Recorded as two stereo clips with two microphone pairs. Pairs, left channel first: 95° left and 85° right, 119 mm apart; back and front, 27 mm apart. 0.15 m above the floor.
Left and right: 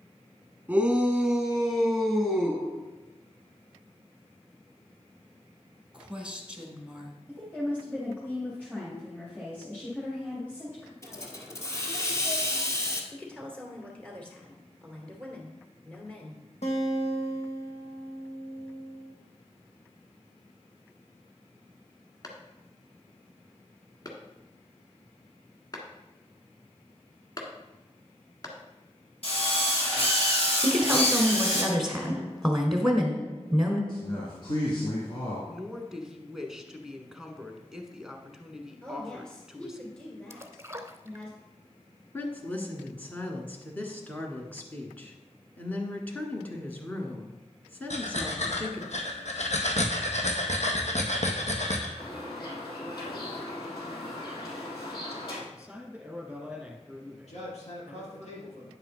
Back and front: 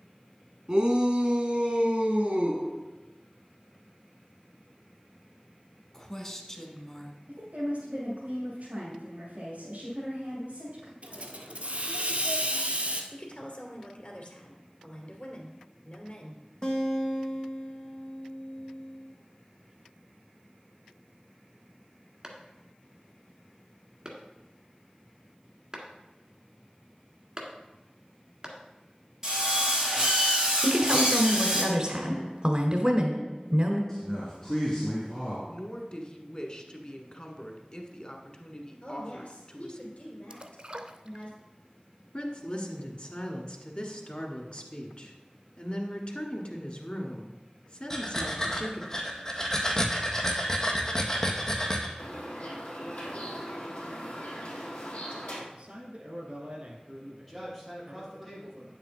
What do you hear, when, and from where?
0.7 s a shout: 20° right, 1.5 m; by 2.6 s 10° left, 2.5 m
5.9 s a woman speaking: 155° right, 1.4 m
7.3 s a woman speaking: 20° left, 3.5 m
11.0 s a hiss: 30° left, 1.3 m
13.1 s a woman speaking: 175° left, 2.5 m
16.6 s a guitar: 120° left, 1.9 m
22.2 s a clap: 50° left, 1.6 m
29.2 s a drill: 65° left, 3.5 m
30.6 s a woman speaking: straight ahead, 1.1 m
33.9 s a man speaking: 120° left, 2.5 m
35.5 s a woman speaking: 165° right, 1.2 m
38.8 s a woman speaking: 175° left, 3 m
40.3 s a splash: 30° right, 0.6 m
42.1 s a woman speaking: 165° left, 1.6 m
47.9 s breathing: 110° left, 1.4 m
52.0 s a bird: 145° left, 3 m
55.5 s a man speaking: 5° right, 2.5 m
57.3 s a man speaking: 95° left, 4.5 m